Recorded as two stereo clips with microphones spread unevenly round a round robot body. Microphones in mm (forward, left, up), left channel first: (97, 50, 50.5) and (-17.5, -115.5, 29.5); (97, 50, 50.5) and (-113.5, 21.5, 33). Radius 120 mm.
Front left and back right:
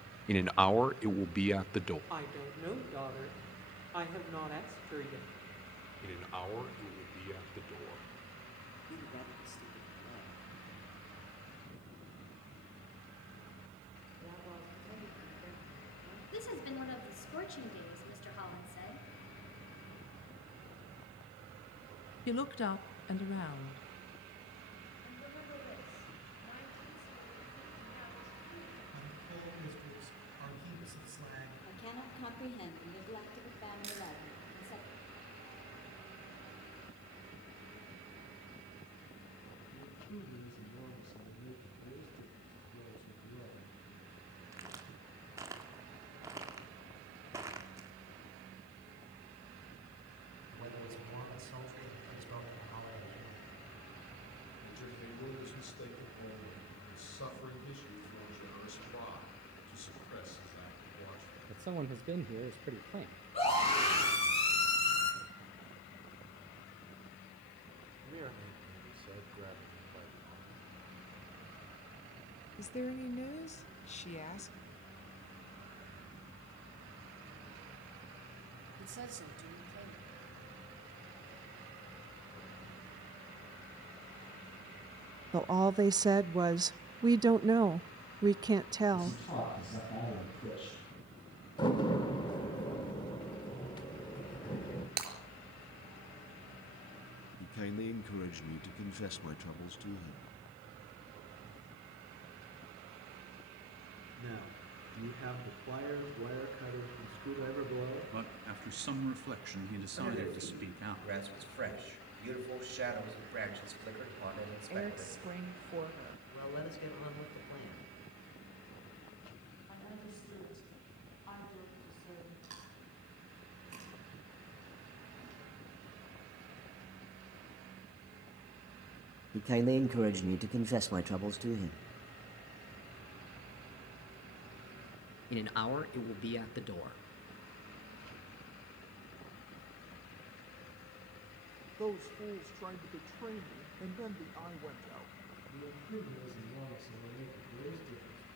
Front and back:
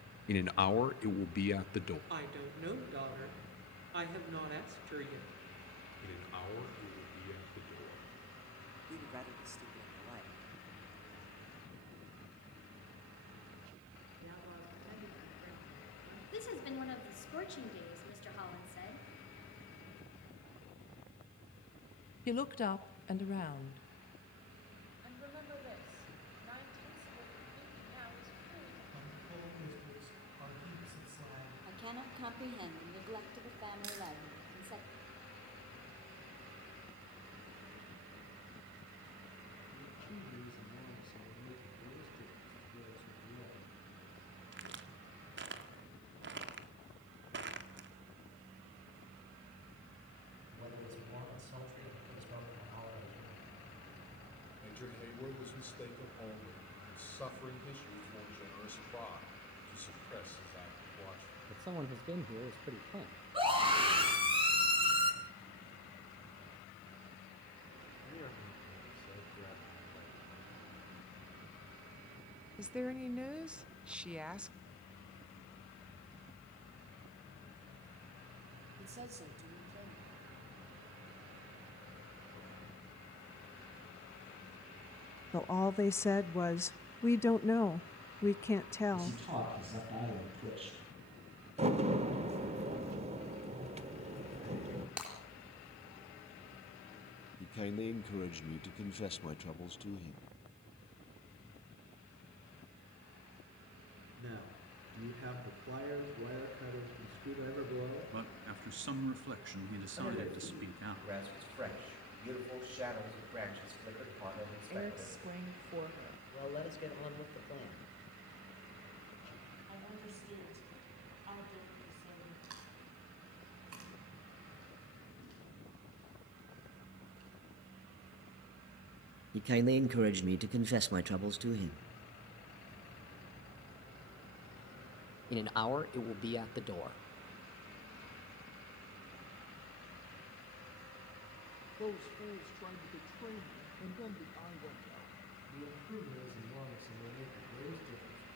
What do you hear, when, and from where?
0.3 s a man speaking: 35° right, 0.6 m
2.1 s a woman speaking: 155° left, 2.5 m
6.0 s a man speaking: 35° right, 3 m
8.9 s a man speaking: 115° left, 2.5 m
14.2 s a woman speaking: 160° left, 3 m
16.3 s a woman speaking: 40° left, 3 m
22.3 s a woman speaking: 55° left, 0.8 m
25.0 s a woman speaking: 115° left, 4.5 m
28.9 s a man speaking: 105° right, 6 m
31.6 s a woman speaking: 125° left, 2.5 m
33.8 s chewing: 170° left, 5 m
39.7 s a man speaking: 75° left, 7 m
44.5 s a crack: 160° left, 1.9 m
50.5 s a man speaking: 110° right, 7 m
54.6 s a man speaking: 90° left, 4.5 m
61.5 s a man speaking: 115° right, 0.7 m
63.3 s a scream: 120° left, 9.5 m
68.0 s a man speaking: 60° right, 2.5 m
72.6 s a woman speaking: 110° left, 0.8 m
78.8 s a man speaking: 115° right, 2.5 m
85.3 s a woman speaking: 70° right, 0.5 m
88.9 s a man speaking: 125° left, 6.5 m
91.6 s a door slam: 130° left, 1.6 m
95.0 s breaking glass: 85° right, 4.5 m
97.4 s a man speaking: 75° left, 0.8 m
104.2 s a man speaking: 140° right, 2.5 m
108.1 s a man speaking: 150° right, 1.4 m
110.0 s a man speaking: 100° right, 5 m
114.7 s a woman speaking: 140° right, 1.2 m
116.3 s a man speaking: 65° left, 3.5 m
119.7 s a woman speaking: 130° left, 7.5 m
122.4 s chewing: 175° left, 4.5 m
129.3 s a man speaking: 160° left, 0.8 m
135.3 s a man speaking: 80° left, 0.9 m
141.8 s a woman speaking: 55° right, 0.9 m
145.5 s a man speaking: 105° left, 8 m